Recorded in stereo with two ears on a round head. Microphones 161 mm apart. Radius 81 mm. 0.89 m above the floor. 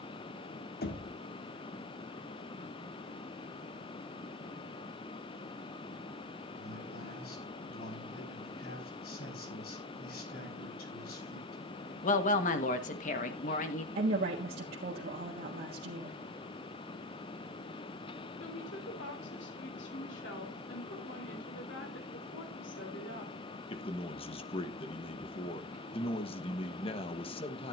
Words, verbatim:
Well, well, my lord, said Parry, more I need. And you're right, must have told him all about last year. So he took a box of sweets from the shelf and put one into the rabbit before he set it up. If the noise was great that he made before, the noise that he made now was seven times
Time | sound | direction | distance
0.8 | knocking | 60° left (ahead or behind) | 2 m
6.6 | a man speaking | 60° left (ahead or behind) | 5 m
12.0 | a woman speaking | 45° left (ahead or behind) | 1.4 m
13.9 | a woman speaking | 55° right (ahead or behind) | 1.7 m
18.4 | a woman speaking | 75° left (ahead or behind) | 3.5 m
23.7 | a man speaking | 30° left (ahead or behind) | 1.1 m